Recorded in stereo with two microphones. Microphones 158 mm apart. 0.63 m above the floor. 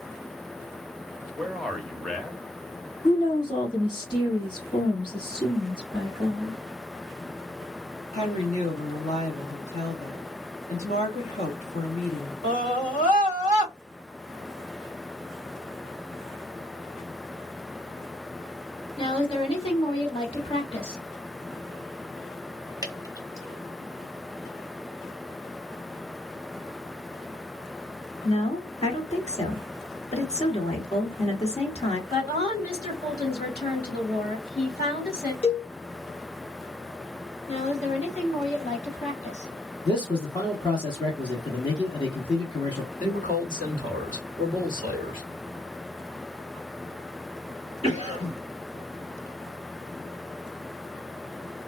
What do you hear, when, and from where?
1.4 s a man speaking: centre (ahead or behind), 0.8 m
3.0 s a woman speaking: 30° left (ahead or behind), 1.8 m
8.1 s a woman speaking: 45° left (ahead or behind), 0.7 m
12.4 s a scream: 55° left (ahead or behind), 2 m
19.0 s a woman speaking: 35° left (ahead or behind), 1.2 m
22.8 s dripping: 25° left (ahead or behind), 1.1 m
28.2 s a woman speaking: 40° left (ahead or behind), 1.3 m
32.1 s a woman speaking: 70° left (ahead or behind), 1.7 m
35.4 s a cowbell: 40° left (ahead or behind), 0.7 m
37.5 s a woman speaking: 45° left (ahead or behind), 1.5 m
39.9 s a man speaking: 30° left (ahead or behind), 1.1 m
43.0 s a man speaking: 55° left (ahead or behind), 1.6 m
47.8 s a cough: 45° left (ahead or behind), 1.6 m